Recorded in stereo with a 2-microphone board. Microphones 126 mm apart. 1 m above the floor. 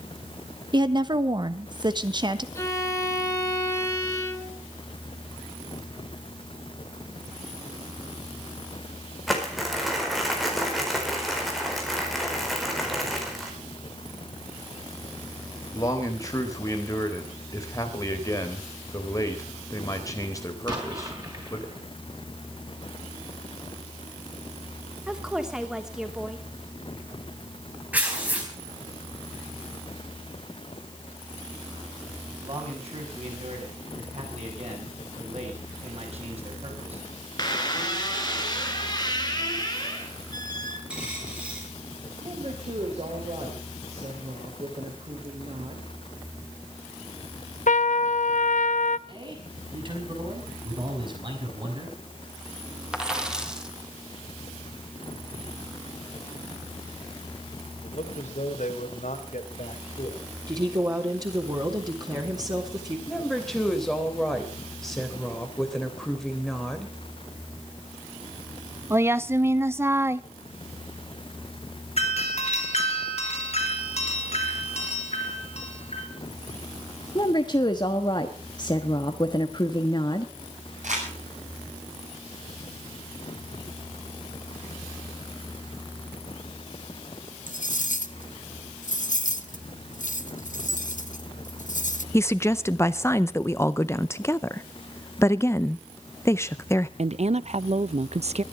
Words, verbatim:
He had never worn such enchanting... Long in truth we endured it, if happily again, though late, they might change their purpose. But... Of course I was, dear boy. Long in truth we endured it, if happily again, though late, they might change their purpose. Number two is all right, said Rob with an approving nod. Hey, returned Roy, with all his might of wonder. It looked as though they would not get back to it. Did he go out into the world and declare himself the future? Number two is all right, said Rob with an approving nod. Oyasumi nasai. Number two is all right, said Rob with an approving nod. He suggested by signs that we all go down together. But again, they shook their heads. And Anna Pavlovna could scare...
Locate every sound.
0.7 s a woman speaking: 35° right (ahead or behind), 1.4 m
2.5 s a violin: 25° left (ahead or behind), 3 m
9.3 s crumpling: centre (ahead or behind), 4.5 m
15.7 s a man speaking: 25° left (ahead or behind), 4 m
20.7 s an explosion: 30° right (ahead or behind), 4.5 m
25.1 s a woman speaking: 5° right (ahead or behind), 2.5 m
27.9 s tearing paper: 10° right (ahead or behind), 4.5 m
32.4 s a man speaking: 55° right (ahead or behind), 7 m
37.4 s a squeak: 35° left (ahead or behind), 2.5 m
40.9 s a dropped coin: 10° right (ahead or behind), 6.5 m
42.2 s a woman speaking: 55° right (ahead or behind), 5 m
47.7 s a trumpet: 80° left, 0.6 m
49.1 s a man speaking: 40° right (ahead or behind), 6 m
52.9 s a dropped coin: 5° right (ahead or behind), 1.8 m
57.8 s a man speaking: 70° left (ahead or behind), 3.5 m
60.5 s a woman speaking: 30° right (ahead or behind), 3 m
63.1 s a woman speaking: 5° left (ahead or behind), 3.5 m
68.9 s a woman speaking: 20° right (ahead or behind), 0.7 m
72.0 s a doorbell: 55° left (ahead or behind), 3.5 m
77.2 s a woman speaking: 35° left (ahead or behind), 1.2 m
80.8 s crumpling: 75° right (ahead or behind), 7.5 m
87.5 s cutlery clinking: 85° left, 0.8 m
92.1 s a woman speaking: 20° left (ahead or behind), 0.6 m
97.0 s a woman speaking: 60° right (ahead or behind), 0.5 m